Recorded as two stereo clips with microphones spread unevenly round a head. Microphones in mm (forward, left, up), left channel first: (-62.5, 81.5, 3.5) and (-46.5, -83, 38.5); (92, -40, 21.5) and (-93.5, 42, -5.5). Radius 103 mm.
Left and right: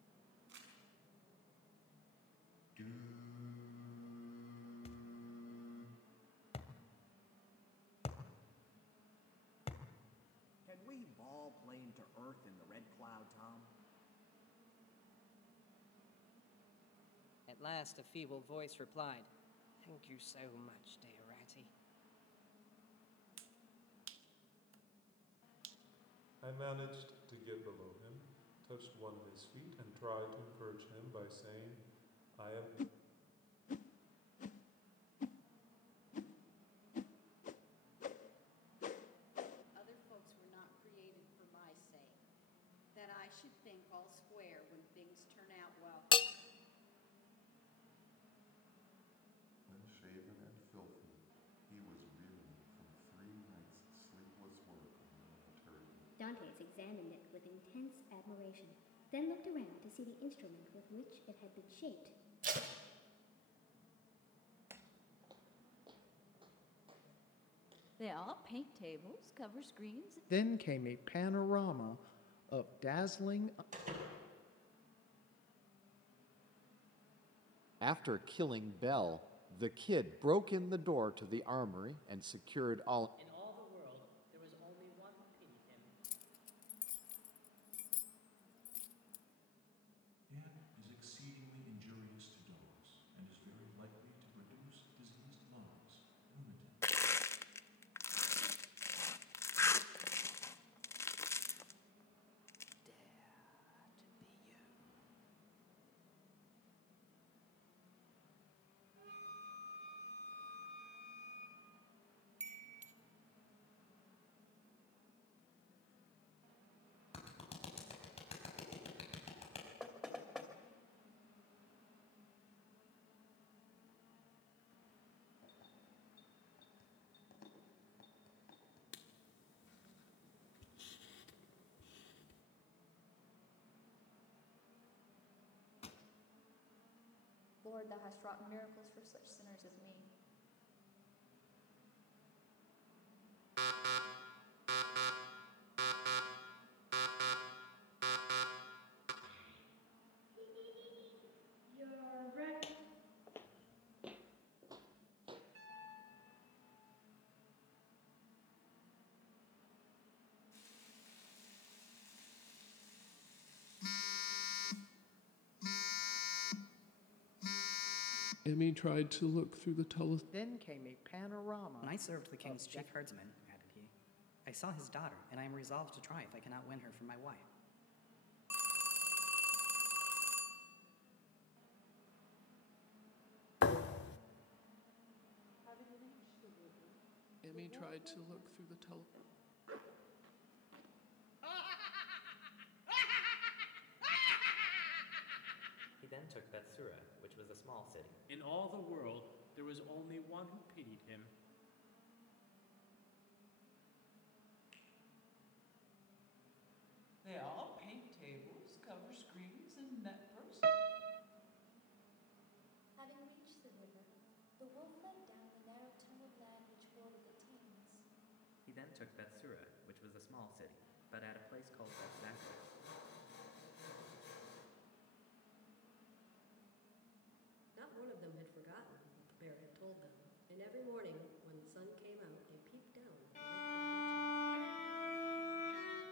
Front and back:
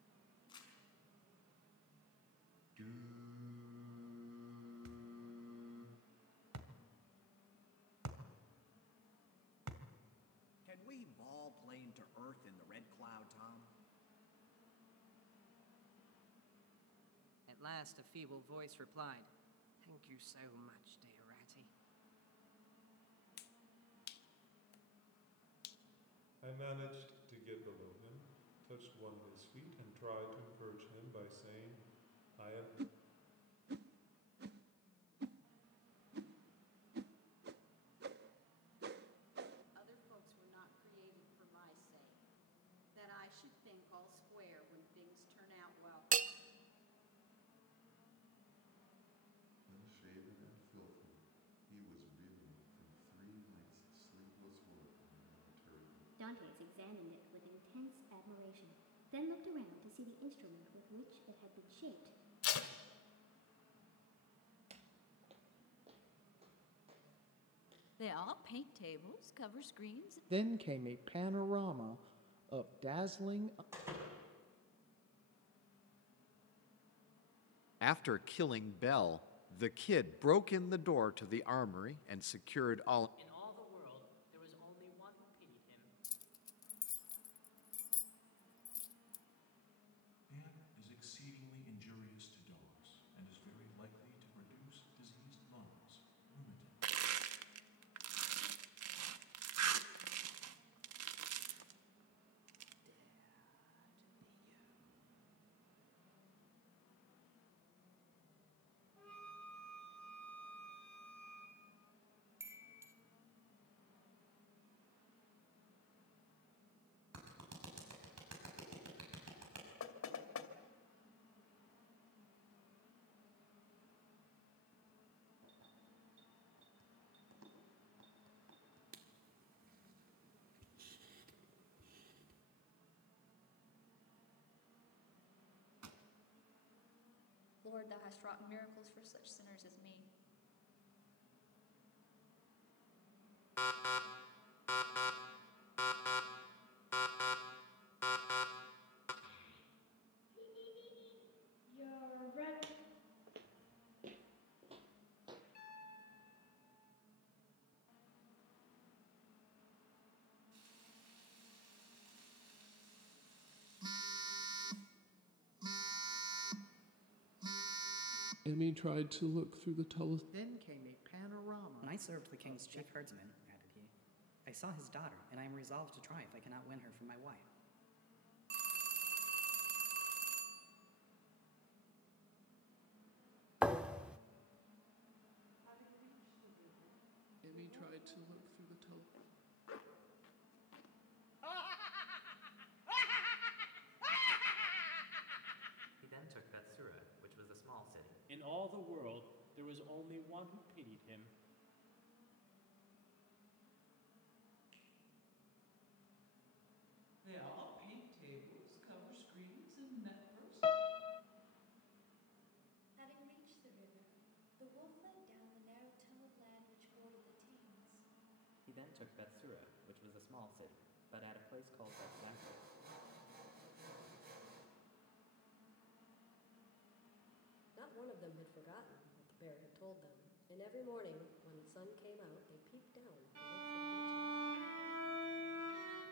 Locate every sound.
0.5 s crumpling: 90° right, 5.5 m
2.8 s singing: 135° left, 8 m
4.8 s a thud: 155° left, 2 m
10.7 s a man speaking: 20° left, 1.4 m
17.5 s a man speaking: 145° left, 1.0 m
23.4 s a finger snap: 70° right, 0.9 m
26.4 s a man speaking: 145° right, 3.5 m
32.8 s a whoosh: 130° left, 0.6 m
39.8 s a woman speaking: 135° left, 3.5 m
46.1 s a bell: 130° left, 0.8 m
49.7 s a man speaking: 160° right, 5.5 m
56.2 s a woman speaking: 135° left, 2.0 m
62.4 s tape being pulled: 35° right, 2 m
64.7 s footsteps: 145° right, 1.5 m; by 67.8 s 140° right, 5.5 m
68.0 s a woman speaking: 5° left, 1.1 m
70.3 s a woman speaking: 100° left, 0.8 m
73.7 s a door slam: 125° right, 6 m
77.8 s a man speaking: 15° right, 0.5 m
83.2 s a man speaking: 35° right, 3.5 m
86.0 s keys jangling: 40° left, 0.5 m
90.3 s a man speaking: 60° right, 6 m
96.8 s crushing: 170° left, 1.1 m
102.8 s whispering: straight behind, 1.5 m
109.0 s a flute: 110° right, 5 m
112.4 s a chime: 125° right, 1.4 m
117.1 s a clap: 150° left, 6 m
119.8 s knocking: 5° left, 2.5 m
125.4 s keys jangling: 125° left, 5 m
128.9 s writing: 105° left, 1.7 m
135.8 s a pop: 150° left, 2 m
137.6 s a woman speaking: 20° left, 2.5 m
143.6 s an alarm: 105° right, 2.5 m
149.2 s a child speaking: 90° right, 9 m
152.6 s footsteps: 145° left, 1.4 m; by 155.4 s 130° right, 2.5 m
155.6 s a piano: 70° right, 9.5 m
160.5 s frying: 170° left, 9.5 m
163.8 s a phone buzzing: 90° left, 0.7 m
168.4 s a woman speaking: 105° left, 0.7 m
170.3 s a woman speaking: 175° left, 1.5 m
171.8 s a man speaking: 115° left, 1.6 m
178.5 s a phone ringing: 160° right, 2.5 m
183.6 s a thud: 65° left, 0.9 m
185.7 s a woman speaking: 165° left, 2.5 m
187.4 s a woman speaking: 175° right, 1.9 m
189.1 s a zipper: 55° right, 2.5 m
191.4 s laughter: 55° left, 0.8 m
196.0 s a man speaking: 150° left, 3.5 m
198.3 s a man speaking: 100° left, 2 m
204.7 s a finger snap: 175° right, 8 m
207.2 s a woman speaking: 170° right, 8.5 m
210.6 s a piano: 90° right, 0.5 m
213.0 s a woman speaking: 150° right, 5.5 m
218.7 s a man speaking: 95° left, 2 m
221.8 s sawing: 110° left, 4.5 m
227.8 s a woman speaking: 95° right, 3.5 m
233.3 s a violin: 140° left, 8.5 m